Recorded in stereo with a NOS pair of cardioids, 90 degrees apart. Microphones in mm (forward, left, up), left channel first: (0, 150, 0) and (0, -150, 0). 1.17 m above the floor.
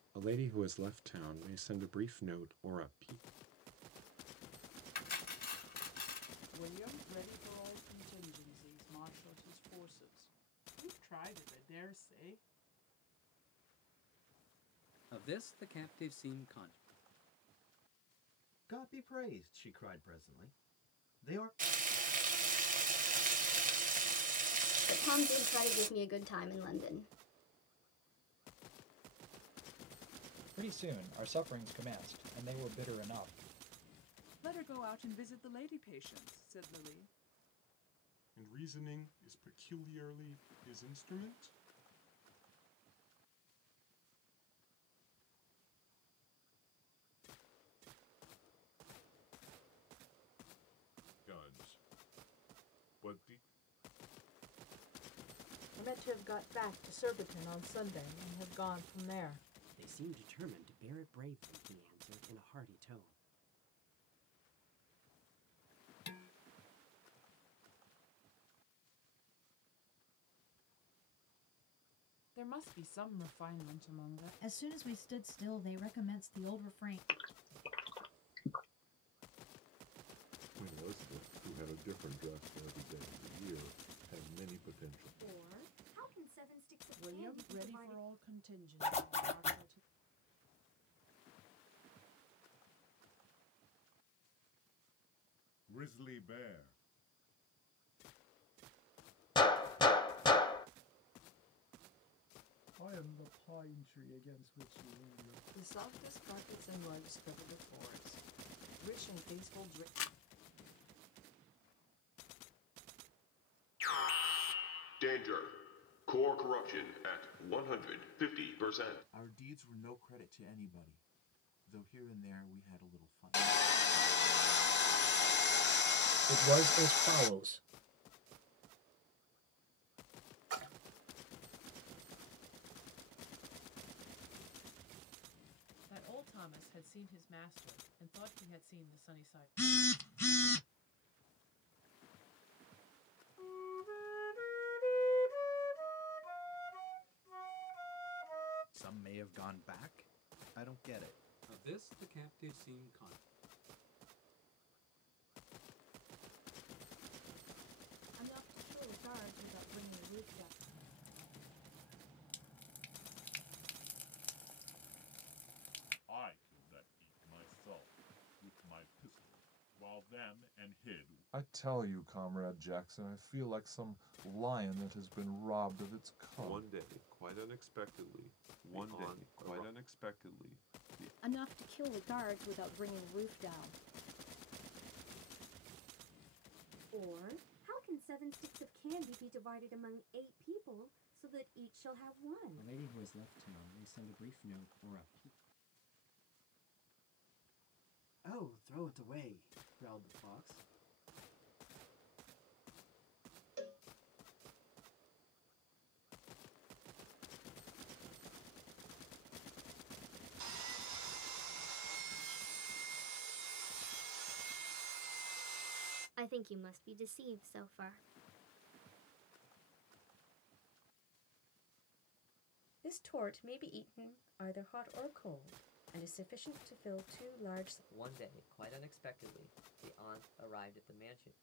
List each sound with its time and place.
0.1 s a man speaking: 50° right, 0.5 m
5.0 s cutlery clinking: 30° left, 1.0 m
6.5 s a woman speaking: 55° left, 0.8 m
10.8 s a woman speaking: 50° left, 1.0 m
15.1 s a man speaking: 45° left, 0.5 m
18.7 s a man speaking: 30° left, 1.0 m
21.6 s frying: 25° right, 0.6 m
24.9 s a woman speaking: 50° left, 0.9 m
30.6 s a man speaking: 25° right, 0.6 m
34.4 s a woman speaking: 45° left, 0.6 m
38.4 s a man speaking: 50° left, 1.0 m
51.3 s a man speaking: 50° left, 0.9 m
55.8 s a woman speaking: 40° left, 0.8 m
59.7 s a woman speaking: 55° right, 0.5 m
66.1 s dishes clattering: 35° left, 1.0 m
72.4 s a woman speaking: 55° left, 0.8 m
74.4 s a woman speaking: 40° left, 1.1 m
77.1 s a gasp: 15° left, 0.7 m
80.6 s a man speaking: 30° right, 0.5 m
85.2 s a woman speaking: 70° right, 1.2 m
87.0 s a woman speaking: 50° right, 0.8 m
88.8 s a zipper: 20° left, 0.8 m
95.7 s a man speaking: 45° left, 1.1 m
99.3 s a gunshot: 15° left, 0.7 m
102.8 s a man speaking: 40° left, 1.1 m
105.5 s a woman speaking: 50° left, 0.9 m
110.0 s crumpling: 45° left, 0.6 m
113.8 s an alarm: 45° left, 0.8 m
119.1 s a man speaking: 50° left, 1.0 m
123.3 s sawing: 35° left, 1.1 m
126.3 s a man speaking: 30° right, 0.6 m
130.5 s a splash: 55° right, 0.8 m
135.9 s a woman speaking: 40° left, 1.0 m
139.6 s a phone buzzing: 10° left, 0.7 m
143.4 s a flute: 10° left, 0.7 m
148.7 s a man speaking: 55° left, 0.5 m
151.5 s a man speaking: 70° right, 1.2 m
158.2 s a woman speaking: 60° right, 0.8 m
160.6 s dripping: 5° left, 0.7 m
166.1 s a man speaking: 40° left, 1.0 m
171.3 s a man speaking: 15° right, 0.7 m
176.4 s a man speaking: 65° right, 0.7 m
178.6 s a man speaking: straight ahead, 0.7 m
181.2 s a woman speaking: 45° left, 0.6 m
186.9 s a woman speaking: 55° right, 0.6 m
192.6 s a man speaking: 40° left, 1.2 m
198.2 s a man speaking: 60° left, 0.9 m
203.6 s a cowbell: 50° right, 0.8 m
210.4 s sawing: 70° right, 0.8 m
216.2 s a woman speaking: 45° right, 0.6 m
222.8 s a woman speaking: 30° left, 0.9 m
227.9 s a man speaking: 30° left, 0.9 m